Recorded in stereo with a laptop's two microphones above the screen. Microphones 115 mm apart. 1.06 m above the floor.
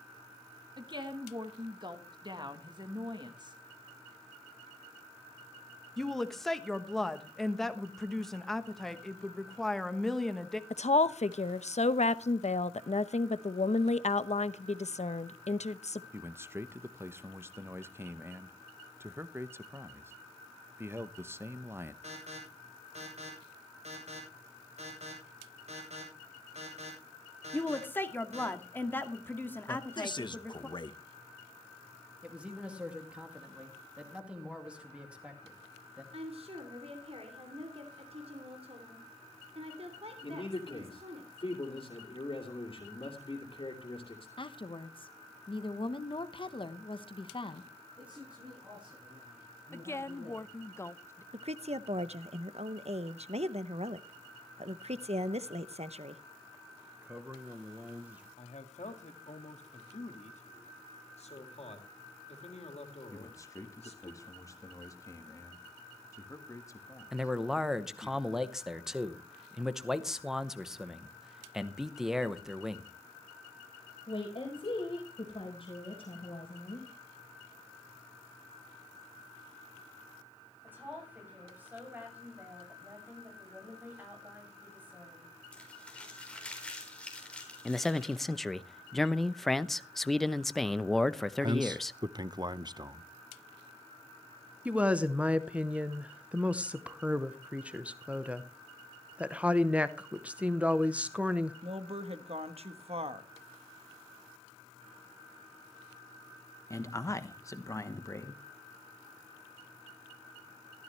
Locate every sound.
0.8 s a woman speaking: 40° right (ahead or behind), 1.4 m
6.0 s a woman speaking: 5° left (ahead or behind), 0.9 m
10.7 s a woman speaking: 75° left (ahead or behind), 0.8 m
16.1 s a man speaking: 20° right (ahead or behind), 0.6 m
22.0 s an alarm: 70° right (ahead or behind), 8 m
27.5 s a woman speaking: 15° left (ahead or behind), 2.0 m
29.7 s a man speaking: 40° left (ahead or behind), 1.1 m
32.2 s a man speaking: 10° right (ahead or behind), 2 m
36.1 s a woman speaking: 60° right (ahead or behind), 3 m
40.2 s a man speaking: 45° left (ahead or behind), 2.5 m
44.4 s a woman speaking: 45° left (ahead or behind), 1.0 m
48.0 s a man speaking: 10° right (ahead or behind), 8.5 m
49.7 s a woman speaking: 25° left (ahead or behind), 0.6 m
51.3 s a woman speaking: 65° right (ahead or behind), 0.7 m
57.0 s a man speaking: 15° right (ahead or behind), 0.9 m
58.4 s a man speaking: 85° left, 1.8 m
61.2 s a man speaking: 65° left (ahead or behind), 2.5 m
63.1 s a man speaking: 30° left (ahead or behind), 1.6 m
67.1 s a man speaking: 5° right (ahead or behind), 0.8 m
74.1 s a woman speaking: 50° left (ahead or behind), 4 m
80.6 s a woman speaking: 15° right (ahead or behind), 7 m
85.5 s crumpling: 10° left (ahead or behind), 4 m
87.7 s a man speaking: centre (ahead or behind), 0.7 m
91.4 s a man speaking: 35° right (ahead or behind), 0.6 m
94.7 s a woman speaking: 10° right (ahead or behind), 0.7 m
101.6 s a woman speaking: 60° right (ahead or behind), 1.1 m
106.7 s a man speaking: 25° left (ahead or behind), 1.1 m